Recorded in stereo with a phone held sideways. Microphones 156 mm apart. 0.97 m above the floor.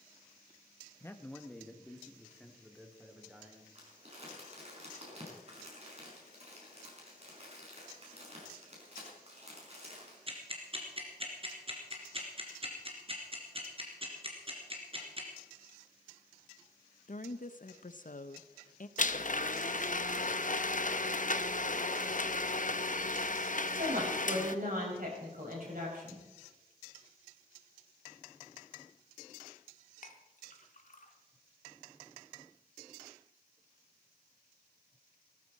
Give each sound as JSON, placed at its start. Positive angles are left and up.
{"t": 1.0, "sound": "a man speaking", "side_deg": 15, "distance_m": 0.8}
{"t": 3.8, "sound": "crumpling", "side_deg": -45, "distance_m": 5.5}
{"t": 10.3, "sound": "ticking", "side_deg": -35, "distance_m": 3.0}
{"t": 17.1, "sound": "a woman speaking", "side_deg": 60, "distance_m": 0.8}
{"t": 19.0, "sound": "a blender", "side_deg": 55, "distance_m": 0.7}
{"t": 23.7, "sound": "a woman speaking", "side_deg": -65, "distance_m": 6.0}
{"t": 30.0, "sound": "a clink", "side_deg": 60, "distance_m": 1.6}